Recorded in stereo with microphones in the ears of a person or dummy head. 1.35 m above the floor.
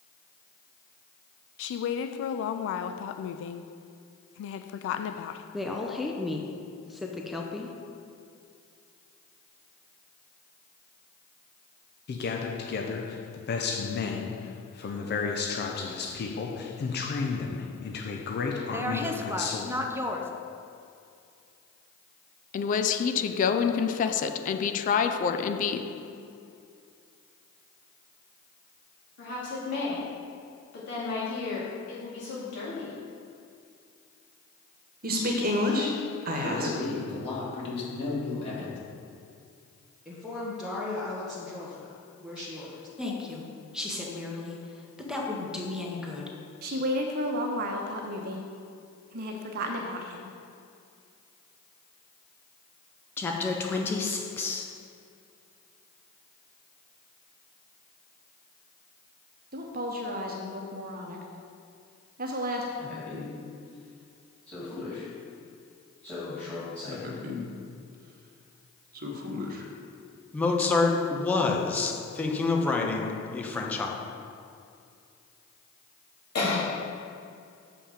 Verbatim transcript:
She waited for a long while without moving, and had forgotten about him. "They all hate me," said the Kelpie. He gathered together the best men from the various tribes of his people and trained them into a great army. They are his wives, not yours. And was he to go and confess it, and be tried for it, and be... Perhaps it may, but then, my dear, it will be so dirty. You speak English? I asked. The law produced no new evidence. Inform Daria Alexandrovna where she orders. Thank you, she said wearily, but that wouldn't do me any good. She waited for a long while without moving, and had forgotten about him. Chapter twenty-six. Don't bulge your eyes and look moronic. That's the last... Happy. So foolish. So short-sighted. So foolish. Mozart was thinking of writing a French opera.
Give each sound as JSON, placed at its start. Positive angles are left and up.
{"t": 1.6, "sound": "a woman speaking", "side_deg": 70, "distance_m": 0.5}
{"t": 5.5, "sound": "a woman speaking", "side_deg": 0, "distance_m": 0.6}
{"t": 12.1, "sound": "a man speaking", "side_deg": 50, "distance_m": 0.7}
{"t": 18.7, "sound": "a woman speaking", "side_deg": -10, "distance_m": 0.5}
{"t": 22.5, "sound": "a woman speaking", "side_deg": 45, "distance_m": 0.5}
{"t": 29.2, "sound": "a woman speaking", "side_deg": 60, "distance_m": 2.5}
{"t": 35.0, "sound": "a woman speaking", "side_deg": -50, "distance_m": 1.1}
{"t": 36.4, "sound": "a man speaking", "side_deg": 40, "distance_m": 3.0}
{"t": 40.0, "sound": "a woman speaking", "side_deg": 0, "distance_m": 1.4}
{"t": 43.0, "sound": "a woman speaking", "side_deg": 0, "distance_m": 1.5}
{"t": 46.6, "sound": "a woman speaking", "side_deg": -60, "distance_m": 0.8}
{"t": 53.2, "sound": "a woman speaking", "side_deg": 20, "distance_m": 0.6}
{"t": 59.5, "sound": "a woman speaking", "side_deg": -50, "distance_m": 0.8}
{"t": 62.8, "sound": "a man speaking", "side_deg": 0, "distance_m": 2.5}
{"t": 66.9, "sound": "a man speaking", "side_deg": -50, "distance_m": 1.5}
{"t": 70.3, "sound": "a man speaking", "side_deg": 15, "distance_m": 1.0}
{"t": 76.3, "sound": "a cough", "side_deg": 55, "distance_m": 2.5}